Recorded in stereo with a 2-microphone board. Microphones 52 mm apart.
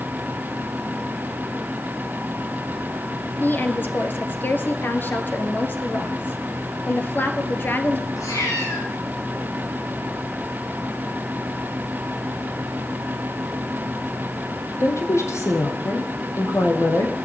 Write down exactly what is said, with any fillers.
He and his horse had scarcely found shelter amongst the rocks, when the flap of the dragon's "Don't you wish to see Auckland?" inquired Mother.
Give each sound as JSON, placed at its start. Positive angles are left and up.
{"t": 3.4, "sound": "a woman speaking", "side_deg": 40, "distance_m": 2.5}
{"t": 8.2, "sound": "a cat meowing", "side_deg": 85, "distance_m": 7.0}
{"t": 14.8, "sound": "a woman speaking", "side_deg": 60, "distance_m": 4.0}